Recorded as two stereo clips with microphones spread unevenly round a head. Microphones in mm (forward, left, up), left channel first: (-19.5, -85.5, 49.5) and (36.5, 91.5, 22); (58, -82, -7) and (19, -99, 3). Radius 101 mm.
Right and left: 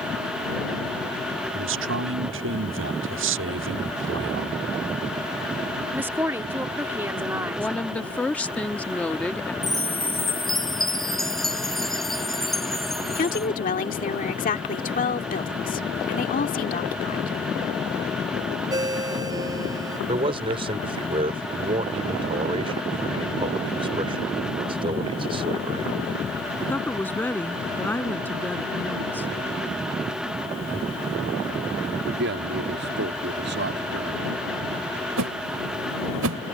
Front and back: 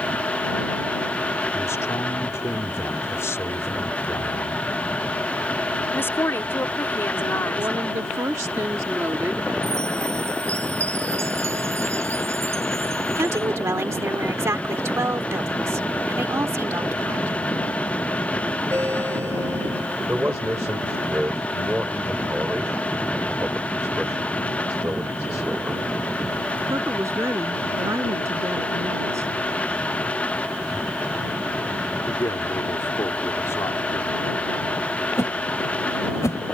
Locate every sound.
1.5 s a man speaking: 65° left
5.9 s a woman speaking: 5° right
7.6 s a woman speaking: 165° left
9.6 s a chime: 165° left
13.2 s a woman speaking: 160° right
18.7 s a ringtone: 145° left
20.1 s a man speaking: 135° left
26.7 s a woman speaking: 170° left
32.0 s a man speaking: 50° left
35.2 s a whoosh: 65° left